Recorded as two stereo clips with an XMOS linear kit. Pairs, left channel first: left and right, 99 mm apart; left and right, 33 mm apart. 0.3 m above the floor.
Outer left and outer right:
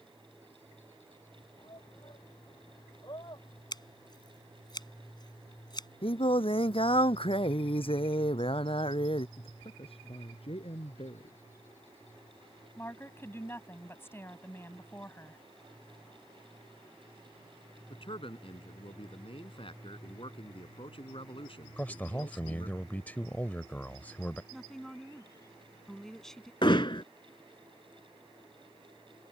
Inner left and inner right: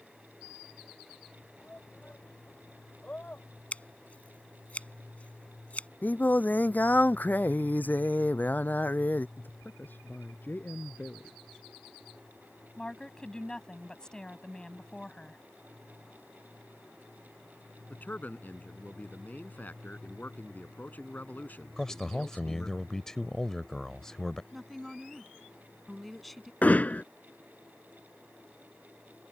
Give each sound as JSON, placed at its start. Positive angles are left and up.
{"t": 1.6, "sound": "a shout", "side_deg": 55}
{"t": 3.7, "sound": "scissors", "side_deg": 45}
{"t": 6.0, "sound": "singing", "side_deg": 65}
{"t": 9.4, "sound": "a man speaking", "side_deg": 75}
{"t": 12.8, "sound": "a woman speaking", "side_deg": 25}
{"t": 17.9, "sound": "a man speaking", "side_deg": 65}
{"t": 21.8, "sound": "a man speaking", "side_deg": 15}
{"t": 24.5, "sound": "a woman speaking", "side_deg": 5}
{"t": 26.6, "sound": "hammering", "side_deg": 55}